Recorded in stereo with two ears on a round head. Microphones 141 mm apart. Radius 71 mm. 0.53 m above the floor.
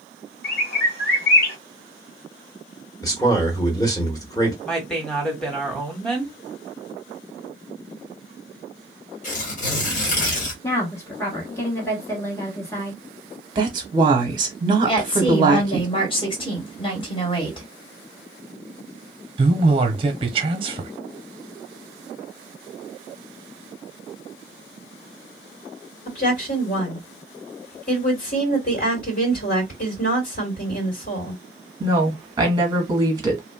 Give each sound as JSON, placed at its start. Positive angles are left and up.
{"t": 0.4, "sound": "a bird", "side_deg": 65, "distance_m": 1.6}
{"t": 3.0, "sound": "a man speaking", "side_deg": 25, "distance_m": 1.3}
{"t": 4.7, "sound": "a woman speaking", "side_deg": 5, "distance_m": 1.1}
{"t": 9.2, "sound": "tearing paper", "side_deg": 50, "distance_m": 1.4}
{"t": 10.6, "sound": "a woman speaking", "side_deg": 20, "distance_m": 1.1}
{"t": 13.6, "sound": "a woman speaking", "side_deg": -30, "distance_m": 0.9}
{"t": 14.9, "sound": "a woman speaking", "side_deg": 35, "distance_m": 1.2}
{"t": 19.4, "sound": "a man speaking", "side_deg": -35, "distance_m": 0.9}
{"t": 26.1, "sound": "a woman speaking", "side_deg": 60, "distance_m": 2.5}
{"t": 31.8, "sound": "a woman speaking", "side_deg": -25, "distance_m": 1.3}